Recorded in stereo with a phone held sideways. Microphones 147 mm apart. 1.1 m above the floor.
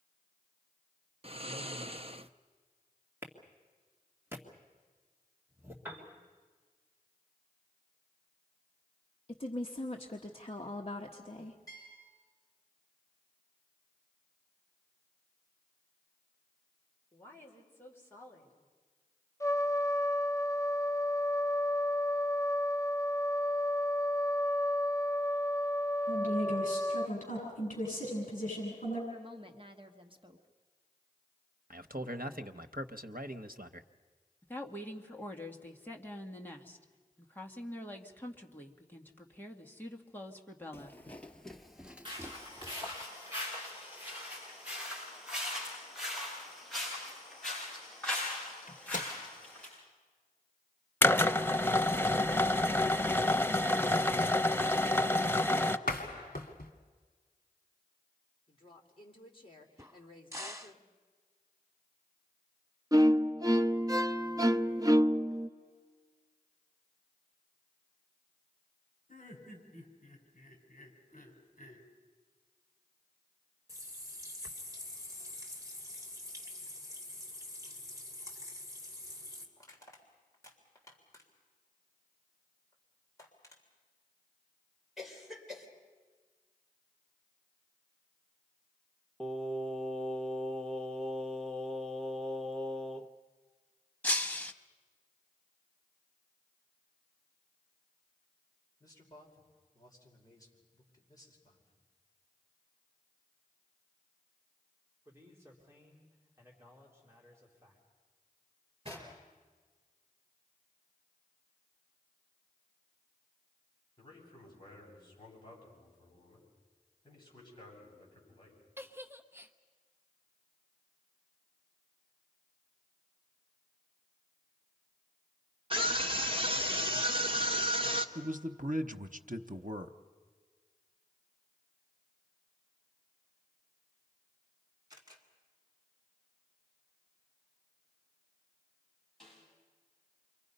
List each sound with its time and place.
1.2 s snoring: 40° right (ahead or behind), 0.6 m
3.2 s a clap: 15° right (ahead or behind), 1.9 m
5.8 s a piano: 15° right (ahead or behind), 3.5 m
9.3 s a woman speaking: 40° left (ahead or behind), 1.4 m
11.7 s a bell: 25° left (ahead or behind), 6.5 m
17.1 s a woman speaking: 15° left (ahead or behind), 4 m
19.4 s a trumpet: 20° left (ahead or behind), 0.5 m
26.1 s a woman speaking: 55° left (ahead or behind), 9 m
29.1 s a woman speaking: 35° right (ahead or behind), 1.3 m
31.7 s a man speaking: 75° right (ahead or behind), 1.0 m
34.4 s a woman speaking: 10° left (ahead or behind), 2.0 m
40.7 s footsteps: 15° left (ahead or behind), 1.3 m; by 43.0 s 25° right (ahead or behind), 1.3 m
42.0 s footsteps: 30° right (ahead or behind), 6.5 m; by 49.7 s 10° left (ahead or behind), 14 m
48.7 s a microwave: 60° left (ahead or behind), 1.2 m
51.0 s a drill: 15° left (ahead or behind), 0.6 m
55.9 s a door slam: 70° left (ahead or behind), 2.0 m
58.5 s a woman speaking: 35° left (ahead or behind), 3.5 m
59.8 s a crack: 20° right (ahead or behind), 0.9 m
62.9 s a violin: 25° right (ahead or behind), 0.5 m
69.1 s laughter: 60° left (ahead or behind), 4.5 m
73.7 s a running tap: 25° right (ahead or behind), 3 m
79.6 s crushing: 20° left (ahead or behind), 3.5 m
85.0 s a cough: centre (ahead or behind), 5.5 m
89.2 s singing: 5° left (ahead or behind), 0.9 m
94.0 s breaking glass: 10° left (ahead or behind), 0.7 m
98.8 s a man speaking: 25° left (ahead or behind), 5 m
105.0 s a man speaking: 20° right (ahead or behind), 4 m
108.8 s knocking: 40° right (ahead or behind), 5 m
114.0 s a man speaking: 30° left (ahead or behind), 8 m
118.8 s a giggle: 15° right (ahead or behind), 0.9 m
125.7 s a scream: 35° right (ahead or behind), 1.3 m
128.2 s a man speaking: 60° right (ahead or behind), 0.9 m
134.9 s a camera shutter: 25° right (ahead or behind), 2.5 m
139.2 s a snare drum: 5° left (ahead or behind), 9 m